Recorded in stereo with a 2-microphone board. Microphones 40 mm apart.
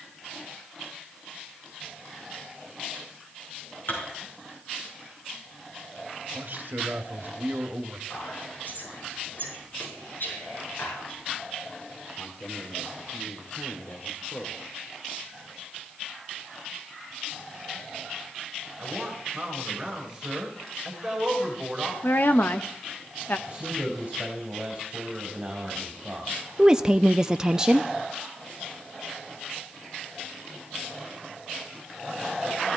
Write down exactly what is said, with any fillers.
Zodat het hier over. Dan kunnen we hier gaan, dat is zo. I weren't crawling around, sir. I fell overboard off. Where am I? Uh, Seemed to be spending the last quarter of an hour in the clock. Who has paid me this attention?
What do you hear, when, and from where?
3.9 s dishes clattering: 55° left (ahead or behind), 6.5 m
6.3 s a man speaking: 55° right (ahead or behind), 1.4 m
8.1 s whispering: 60° left (ahead or behind), 9.5 m
12.2 s a man speaking: 65° left (ahead or behind), 2.5 m
18.8 s a man speaking: 15° right (ahead or behind), 8 m
22.0 s a woman speaking: 60° left (ahead or behind), 1.0 m
23.5 s a man speaking: 30° right (ahead or behind), 4 m
26.6 s a woman speaking: 15° right (ahead or behind), 0.5 m